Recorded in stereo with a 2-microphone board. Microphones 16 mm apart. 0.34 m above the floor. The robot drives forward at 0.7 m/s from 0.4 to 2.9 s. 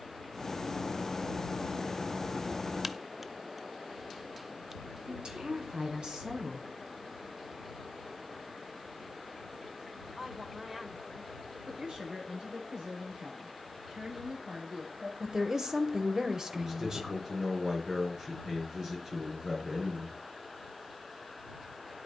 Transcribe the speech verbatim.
You terrified us so. I want my answer. Put your sugar into the Brazilian cup. Turn in the quantity of... But there is something very strange. It's difficult to know why Harold should pay a visit to her without any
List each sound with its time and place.
2.8 s a crack: 15° right (ahead or behind), 0.6 m
5.1 s a woman speaking: 65° right (ahead or behind), 3 m
10.2 s a woman speaking: 20° right (ahead or behind), 1.2 m
11.7 s a woman speaking: 80° right, 6 m
15.2 s a woman speaking: 35° right (ahead or behind), 1.1 m
16.5 s a man speaking: 30° right (ahead or behind), 4.5 m